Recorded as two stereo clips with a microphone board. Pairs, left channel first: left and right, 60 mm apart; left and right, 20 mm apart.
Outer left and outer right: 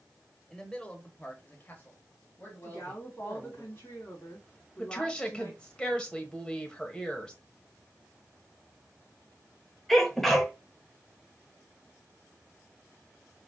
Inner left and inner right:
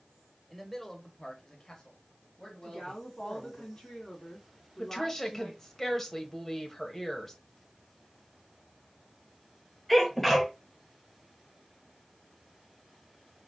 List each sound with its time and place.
0.5 s a man speaking: 10° left (ahead or behind), 1.0 m; by 3.6 s 30° left (ahead or behind), 2.5 m
2.6 s a woman speaking: 35° left (ahead or behind), 2.5 m
4.8 s a woman speaking: 15° left (ahead or behind), 1.1 m
9.9 s a sneeze: 5° left (ahead or behind), 1.0 m